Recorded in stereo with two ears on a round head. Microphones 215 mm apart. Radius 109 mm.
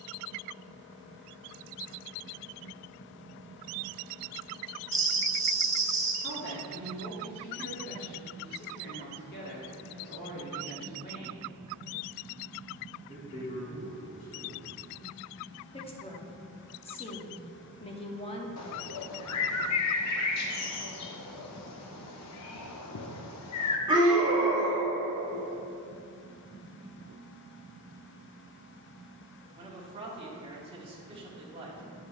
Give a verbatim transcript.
Well, then, when you both keep your attention and keep your nails together, the story begins with pain. Pittsburgh. Scene. Making one call. One of a frothy appearance, it is sufficiently light.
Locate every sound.
4.9 s a bell: 15° right (ahead or behind), 0.8 m
6.2 s a woman speaking: 45° left (ahead or behind), 1.7 m
13.1 s a man speaking: 35° left (ahead or behind), 2.5 m
15.7 s a woman speaking: 25° left (ahead or behind), 0.9 m
18.6 s a bird: 65° left (ahead or behind), 0.6 m
23.9 s a scream: 20° right (ahead or behind), 1.7 m
29.6 s a man speaking: 25° right (ahead or behind), 1.3 m